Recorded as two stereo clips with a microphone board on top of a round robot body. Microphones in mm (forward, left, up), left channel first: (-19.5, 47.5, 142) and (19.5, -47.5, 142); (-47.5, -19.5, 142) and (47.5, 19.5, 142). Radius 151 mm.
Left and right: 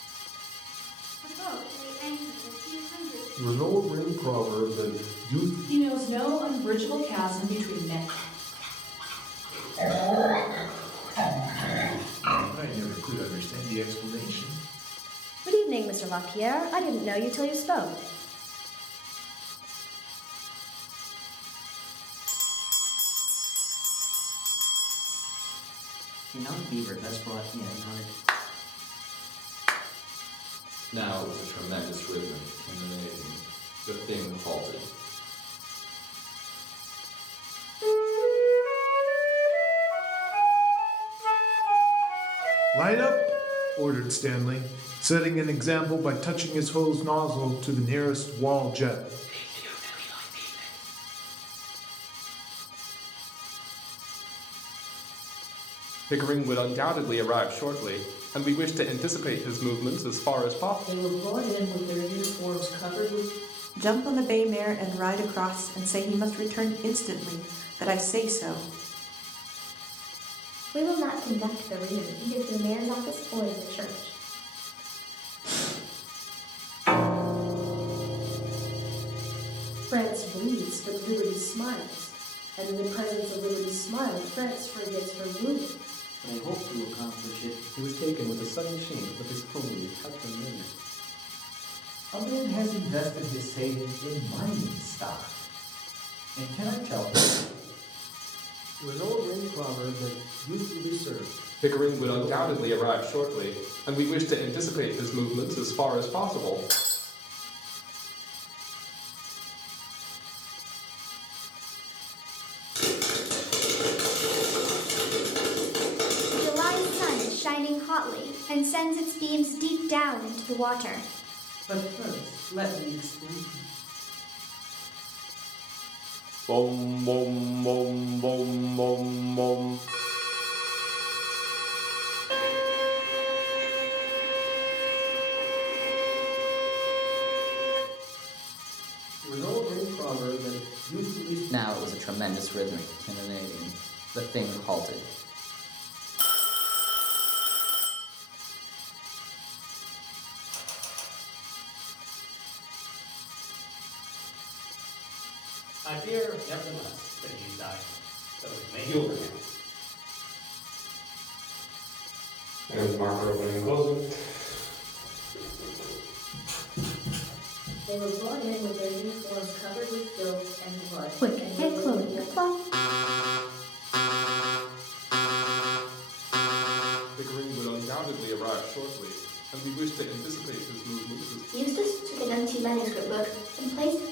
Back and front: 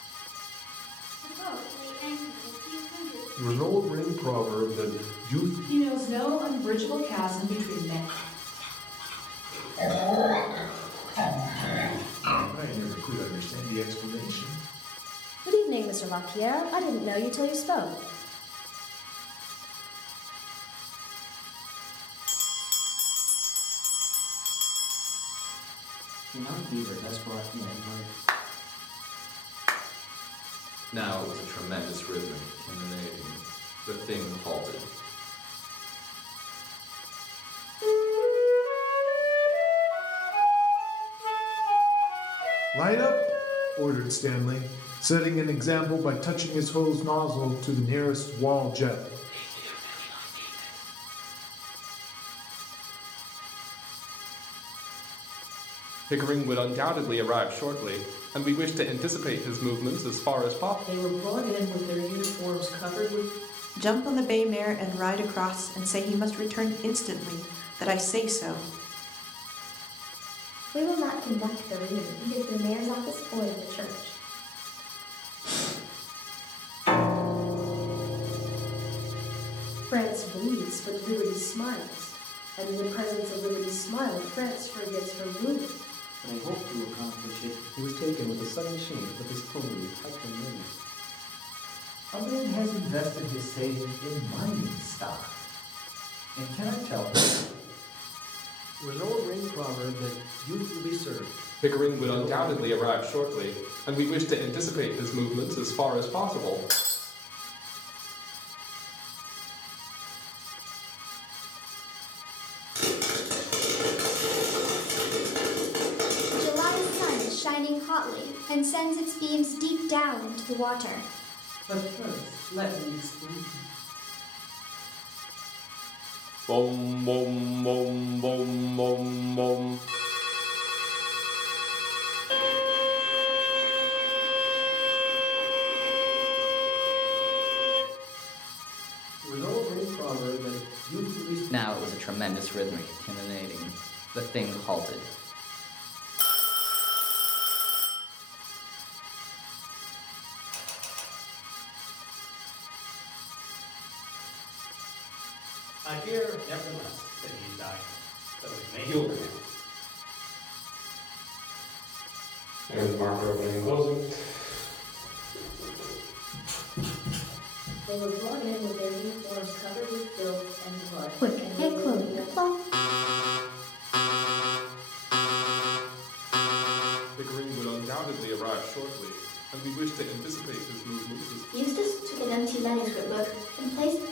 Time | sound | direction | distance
1.2 | a woman speaking | 170° right | 1.7 m
3.4 | a man speaking | 55° right | 0.8 m
5.7 | a woman speaking | 145° left | 2 m
8.1 | chewing | 170° right | 2 m
12.5 | a man speaking | 125° right | 1.0 m
15.5 | a woman speaking | 175° right | 0.6 m
22.3 | a bell | 170° left | 0.6 m
26.3 | a man speaking | 30° left | 1.0 m
28.3 | a clap | 30° left | 0.7 m
30.9 | a man speaking | 70° right | 1.3 m
37.8 | a flute | 175° left | 1.0 m
42.7 | a man speaking | 150° right | 0.5 m
49.3 | whispering | 35° left | 1.0 m
56.1 | a man speaking | 70° left | 0.6 m
60.9 | a woman speaking | 100° left | 1.3 m
62.2 | cutlery clinking | 155° left | 1.9 m
63.8 | a woman speaking | 75° right | 0.7 m
70.7 | a woman speaking | 125° right | 1.1 m
75.4 | breathing | 160° left | 1.8 m
76.9 | a piano | 160° right | 2 m
79.9 | a woman speaking | 110° right | 1.1 m
86.2 | a man speaking | 70° left | 0.8 m
87.8 | a man speaking | 165° left | 0.7 m
92.1 | a man speaking | 120° right | 1.7 m
97.1 | breathing | 20° right | 0.5 m
98.8 | a man speaking | 55° right | 0.7 m
101.6 | a man speaking | 150° left | 1.1 m
106.7 | breaking glass | 150° left | 1.2 m
112.8 | a pop | 95° left | 1.2 m
116.3 | a woman speaking | straight behind | 0.8 m
121.7 | a woman speaking | 145° right | 1.6 m
126.5 | singing | 60° right | 0.5 m
129.9 | a ringtone | 175° right | 0.8 m
132.3 | a violin | 130° right | 1.6 m
139.2 | a man speaking | 165° left | 2.5 m
141.5 | a man speaking | 85° right | 0.6 m
146.2 | a phone ringing | 150° left | 0.9 m
150.5 | a camera shutter | 130° left | 1.4 m
155.8 | a man speaking | 155° left | 1.9 m
158.8 | a man speaking | 100° left | 1.1 m
162.7 | writing | 160° left | 2.5 m
167.9 | a woman speaking | 170° right | 2.5 m
171.2 | a woman speaking | 170° left | 1.0 m
172.7 | an alarm clock | 160° left | 1.1 m
177.2 | a man speaking | 145° left | 0.8 m
181.5 | a woman speaking | 165° right | 2.5 m